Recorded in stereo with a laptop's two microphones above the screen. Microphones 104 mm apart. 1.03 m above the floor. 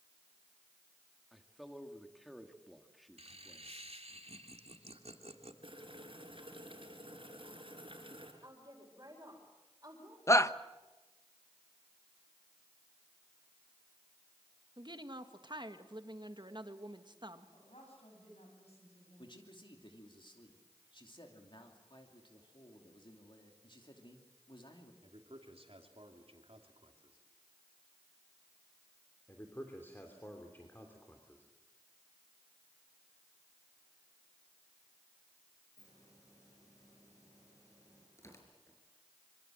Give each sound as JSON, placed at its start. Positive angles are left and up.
{"t": 1.3, "sound": "a man speaking", "side_deg": 0, "distance_m": 1.4}
{"t": 3.2, "sound": "laughter", "side_deg": -80, "distance_m": 2.5}
{"t": 5.6, "sound": "boiling", "side_deg": -55, "distance_m": 4.0}
{"t": 8.4, "sound": "a woman speaking", "side_deg": -35, "distance_m": 4.5}
{"t": 10.3, "sound": "a shout", "side_deg": 30, "distance_m": 1.1}
{"t": 14.8, "sound": "a woman speaking", "side_deg": -50, "distance_m": 1.4}
{"t": 17.5, "sound": "a woman speaking", "side_deg": 80, "distance_m": 9.0}
{"t": 19.2, "sound": "a man speaking", "side_deg": 50, "distance_m": 2.5}
{"t": 25.0, "sound": "a man speaking", "side_deg": -70, "distance_m": 3.0}
{"t": 29.3, "sound": "a man speaking", "side_deg": 20, "distance_m": 3.0}
{"t": 35.8, "sound": "a hiss", "side_deg": 30, "distance_m": 9.5}
{"t": 38.2, "sound": "tearing paper", "side_deg": 30, "distance_m": 5.0}